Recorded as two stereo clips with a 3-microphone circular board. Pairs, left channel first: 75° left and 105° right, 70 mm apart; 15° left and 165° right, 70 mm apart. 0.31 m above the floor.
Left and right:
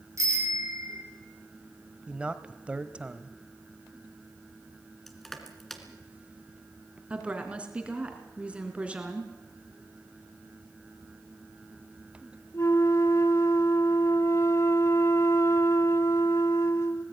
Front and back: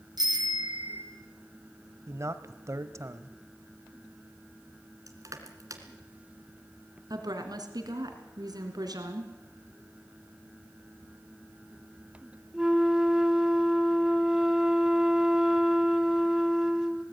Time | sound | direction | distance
0.2 | a bicycle bell | 150° right | 4.5 m
2.1 | a man speaking | 175° right | 1.3 m
5.1 | crushing | 160° left | 2.5 m
7.1 | a woman speaking | straight behind | 3.5 m
12.5 | a flute | 115° left | 0.8 m